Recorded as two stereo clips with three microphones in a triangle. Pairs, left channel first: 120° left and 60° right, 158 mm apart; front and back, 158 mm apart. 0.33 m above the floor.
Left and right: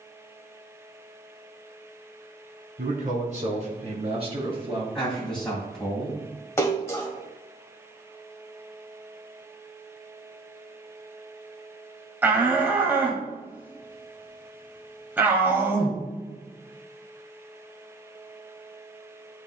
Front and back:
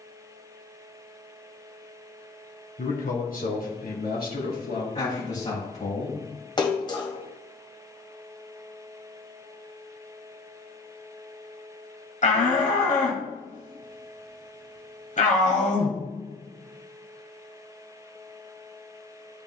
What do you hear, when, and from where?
2.8 s a man speaking: 25° right, 3 m; by 4.8 s straight ahead, 3.5 m
5.0 s a man speaking: 35° left, 3 m
6.6 s a splash: 50° left, 1.5 m
12.2 s a shout: 15° left, 1.4 m